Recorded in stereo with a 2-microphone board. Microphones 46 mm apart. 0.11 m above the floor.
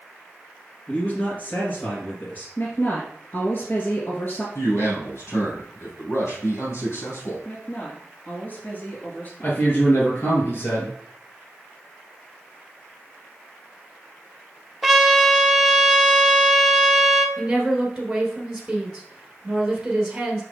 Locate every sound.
0.9 s a man speaking: 40° left (ahead or behind), 2 m
2.6 s a woman speaking: 45° left (ahead or behind), 1.5 m
4.5 s a man speaking: 70° left (ahead or behind), 4 m
7.5 s a woman speaking: 40° left (ahead or behind), 2 m
9.4 s a man speaking: 45° left (ahead or behind), 2.5 m
14.8 s a trumpet: centre (ahead or behind), 0.8 m
17.4 s a woman speaking: 15° right (ahead or behind), 2 m